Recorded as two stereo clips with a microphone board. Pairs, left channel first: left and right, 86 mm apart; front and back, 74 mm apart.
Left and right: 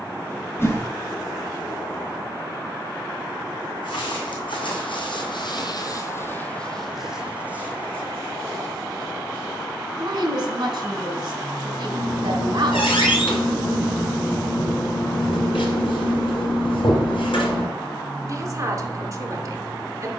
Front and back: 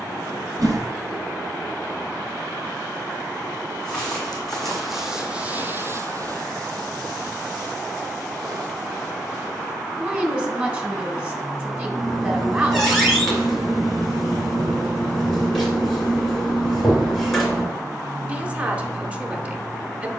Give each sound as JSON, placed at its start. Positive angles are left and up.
{"t": 0.6, "sound": "a whoosh", "azimuth_deg": 150, "distance_m": 1.9}
{"t": 3.8, "sound": "footsteps", "azimuth_deg": 75, "distance_m": 2.5}
{"t": 10.0, "sound": "a woman speaking", "azimuth_deg": -110, "distance_m": 1.6}
{"t": 11.9, "sound": "a squeak", "azimuth_deg": 85, "distance_m": 3.0}
{"t": 18.3, "sound": "a woman speaking", "azimuth_deg": -115, "distance_m": 1.0}